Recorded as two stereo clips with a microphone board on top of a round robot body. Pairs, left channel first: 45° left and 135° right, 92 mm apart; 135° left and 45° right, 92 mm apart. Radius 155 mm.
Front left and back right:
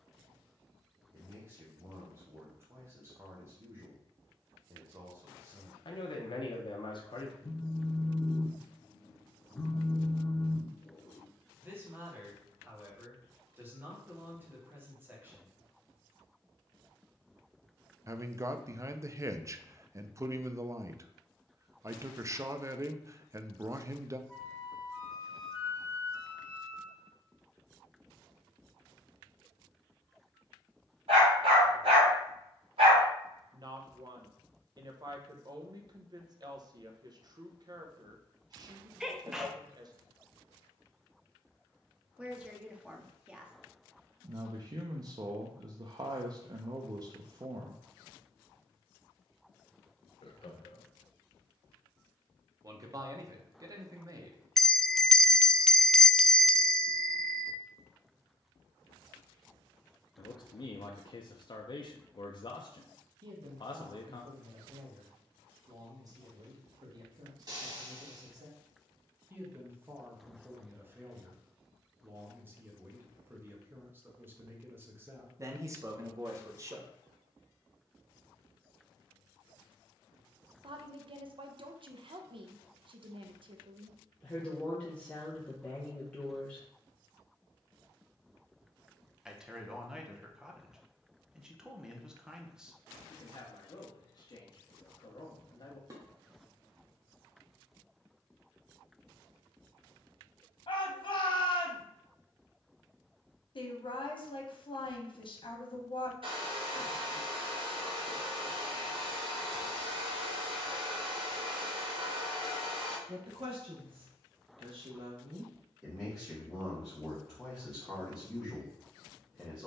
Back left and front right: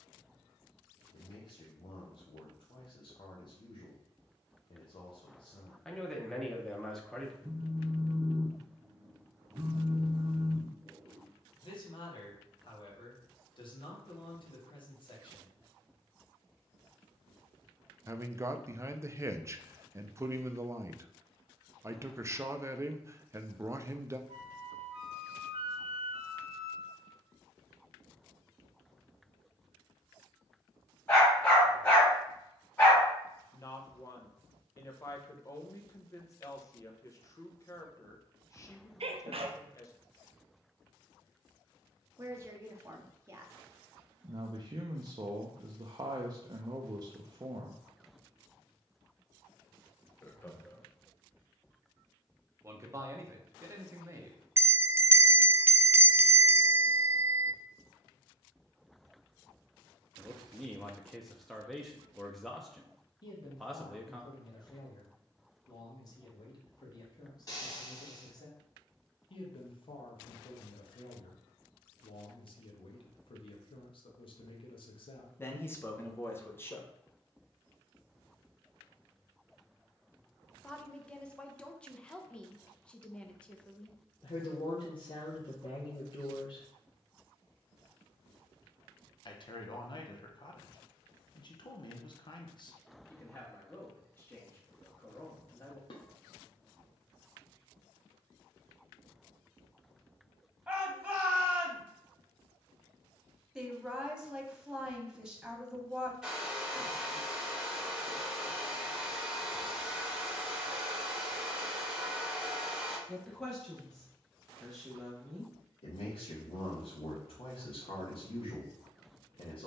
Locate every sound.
1.1 s a man speaking: 165° left, 1.2 m
5.8 s a man speaking: 50° left, 0.9 m
7.4 s a phone buzzing: straight ahead, 0.9 m
11.6 s a man speaking: 160° left, 1.7 m
18.1 s a man speaking: 90° right, 0.6 m
24.3 s a flute: 50° right, 0.9 m
31.1 s a dog barking: 155° right, 2.5 m
33.5 s a woman speaking: 175° right, 0.9 m
39.0 s a sneeze: 50° right, 0.8 m
42.2 s a woman speaking: 65° right, 0.9 m
44.2 s a man speaking: 90° right, 0.6 m
50.2 s laughter: 65° left, 0.8 m
52.6 s a man speaking: 95° right, 1.0 m
54.6 s a bell: 35° right, 0.5 m
60.2 s a man speaking: 45° left, 0.7 m
63.2 s a man speaking: straight behind, 1.4 m
67.5 s frying: 175° right, 2.5 m
69.3 s a man speaking: 160° left, 1.0 m
75.4 s a man speaking: 170° right, 1.1 m
80.6 s a woman speaking: 145° right, 0.8 m
84.2 s a woman speaking: 120° left, 1.1 m
89.2 s a man speaking: 145° left, 1.0 m
93.1 s a man speaking: 70° left, 1.2 m
95.9 s dishes clattering: 175° left, 1.0 m
100.7 s a shout: 35° left, 1.4 m
103.5 s a woman speaking: 35° left, 1.5 m
106.2 s a hair dryer: 125° right, 1.5 m
113.1 s a woman speaking: 145° right, 2 m
115.8 s a man speaking: 130° left, 1.4 m